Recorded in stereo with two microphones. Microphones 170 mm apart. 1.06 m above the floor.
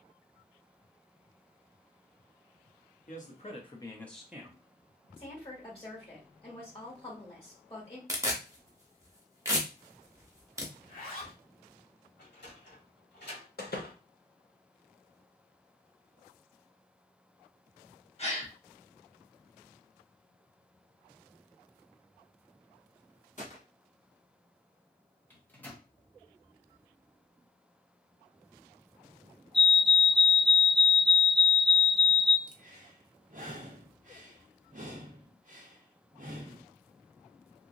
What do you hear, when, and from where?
3.1 s a man speaking: 50° left (ahead or behind), 1.0 m; by 5.1 s 35° right (ahead or behind), 1.1 m
5.2 s a woman speaking: 35° left (ahead or behind), 2 m
8.1 s tearing paper: 20° right (ahead or behind), 0.7 m
10.8 s a zipper: 55° left (ahead or behind), 1.2 m
12.2 s a sliding door: 80° left, 1.9 m
13.6 s a door slam: 70° left (ahead or behind), 0.6 m
18.2 s a gasp: 40° left (ahead or behind), 0.9 m
23.4 s a gunshot: 45° left (ahead or behind), 0.9 m
25.3 s a microwave: 10° left (ahead or behind), 0.9 m
29.5 s a fire alarm: centre (ahead or behind), 1.4 m
32.5 s breathing: 50° right (ahead or behind), 0.7 m